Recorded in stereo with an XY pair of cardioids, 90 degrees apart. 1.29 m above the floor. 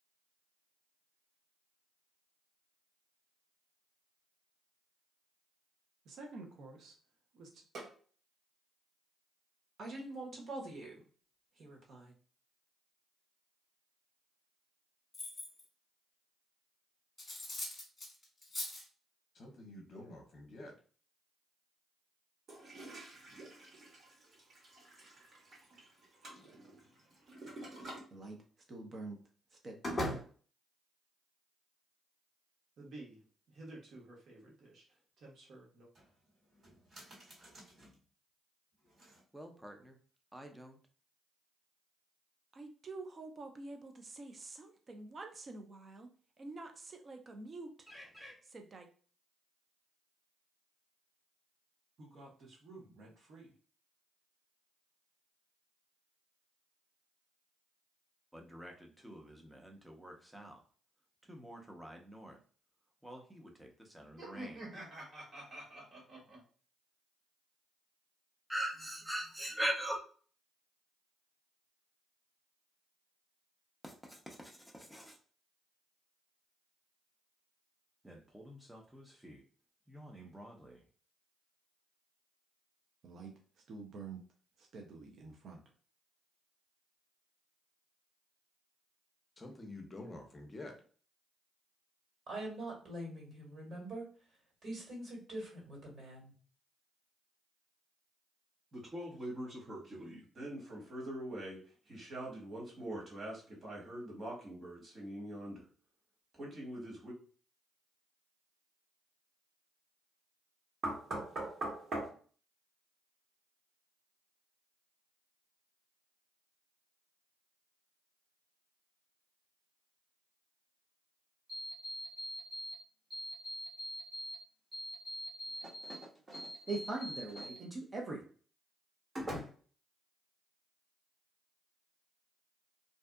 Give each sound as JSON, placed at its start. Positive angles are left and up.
{"t": 6.0, "sound": "a woman speaking", "azimuth_deg": -70, "distance_m": 0.8}
{"t": 7.8, "sound": "a snare drum", "azimuth_deg": -60, "distance_m": 1.1}
{"t": 9.8, "sound": "a woman speaking", "azimuth_deg": -60, "distance_m": 1.1}
{"t": 15.1, "sound": "keys jangling", "azimuth_deg": 35, "distance_m": 0.5}
{"t": 17.2, "sound": "cutlery clinking", "azimuth_deg": 35, "distance_m": 1.2}
{"t": 19.4, "sound": "a man speaking", "azimuth_deg": 55, "distance_m": 0.7}
{"t": 22.5, "sound": "a toilet flushing", "azimuth_deg": -50, "distance_m": 1.2}
{"t": 28.1, "sound": "a man speaking", "azimuth_deg": -40, "distance_m": 0.8}
{"t": 29.8, "sound": "a door slam", "azimuth_deg": 35, "distance_m": 1.1}
{"t": 32.8, "sound": "a man speaking", "azimuth_deg": -65, "distance_m": 1.3}
{"t": 36.0, "sound": "a cupboard door", "azimuth_deg": -45, "distance_m": 1.8}
{"t": 39.3, "sound": "a woman speaking", "azimuth_deg": -5, "distance_m": 0.6}
{"t": 42.5, "sound": "a woman speaking", "azimuth_deg": -35, "distance_m": 0.6}
{"t": 47.9, "sound": "a bird", "azimuth_deg": 5, "distance_m": 1.0}
{"t": 52.0, "sound": "a woman speaking", "azimuth_deg": -55, "distance_m": 0.9}
{"t": 58.3, "sound": "a man speaking", "azimuth_deg": -5, "distance_m": 0.7}
{"t": 64.2, "sound": "laughter", "azimuth_deg": -45, "distance_m": 1.5}
{"t": 68.5, "sound": "breathing", "azimuth_deg": -5, "distance_m": 0.5}
{"t": 73.8, "sound": "writing", "azimuth_deg": 5, "distance_m": 0.7}
{"t": 78.0, "sound": "a man speaking", "azimuth_deg": -5, "distance_m": 0.6}
{"t": 83.0, "sound": "a man speaking", "azimuth_deg": -60, "distance_m": 0.5}
{"t": 89.4, "sound": "a man speaking", "azimuth_deg": 30, "distance_m": 0.7}
{"t": 92.3, "sound": "a woman speaking", "azimuth_deg": -50, "distance_m": 1.8}
{"t": 98.7, "sound": "a man speaking", "azimuth_deg": -35, "distance_m": 0.9}
{"t": 100.3, "sound": "a man speaking", "azimuth_deg": -35, "distance_m": 1.5}
{"t": 110.8, "sound": "knocking", "azimuth_deg": -50, "distance_m": 1.5}
{"t": 121.5, "sound": "an alarm clock", "azimuth_deg": -25, "distance_m": 1.1}
{"t": 126.7, "sound": "a man speaking", "azimuth_deg": -30, "distance_m": 0.7}
{"t": 129.2, "sound": "a door slam", "azimuth_deg": -30, "distance_m": 0.9}